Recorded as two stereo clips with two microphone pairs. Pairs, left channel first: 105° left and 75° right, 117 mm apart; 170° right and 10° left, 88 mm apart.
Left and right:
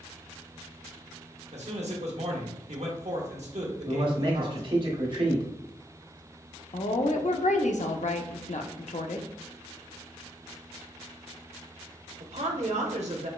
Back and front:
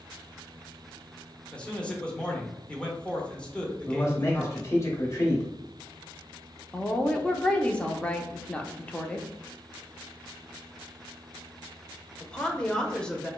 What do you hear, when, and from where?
1.5 s a man speaking: 95° right, 1.0 m
3.9 s a man speaking: 120° right, 1.3 m
6.7 s a woman speaking: 110° left, 0.6 m
12.2 s a woman speaking: 90° right, 0.7 m